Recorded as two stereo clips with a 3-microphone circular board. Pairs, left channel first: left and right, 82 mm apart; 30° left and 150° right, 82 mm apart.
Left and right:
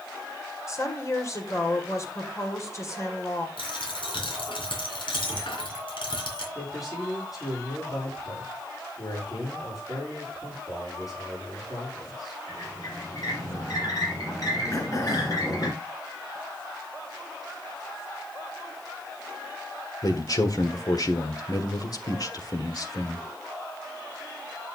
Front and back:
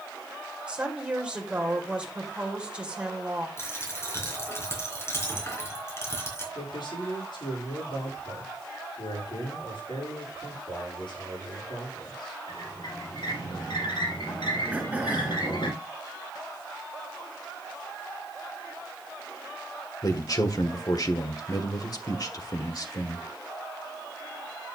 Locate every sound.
0.7 s a woman speaking: 135° left, 2 m
3.6 s a dropped coin: 85° left, 3 m
6.5 s a man speaking: 50° left, 7 m
12.5 s a squeak: 45° left, 4 m
14.7 s throat clearing: 140° left, 6 m
20.0 s a man speaking: 60° left, 1.4 m